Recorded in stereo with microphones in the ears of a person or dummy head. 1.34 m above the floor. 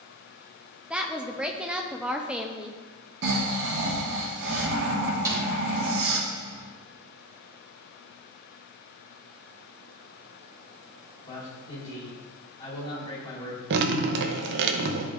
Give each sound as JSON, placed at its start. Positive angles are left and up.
{"t": 0.9, "sound": "a woman speaking", "side_deg": -5, "distance_m": 0.5}
{"t": 3.2, "sound": "snoring", "side_deg": -70, "distance_m": 1.4}
{"t": 5.2, "sound": "a snare drum", "side_deg": -20, "distance_m": 1.9}
{"t": 11.3, "sound": "a man speaking", "side_deg": 30, "distance_m": 2.5}
{"t": 13.7, "sound": "dripping", "side_deg": -60, "distance_m": 0.6}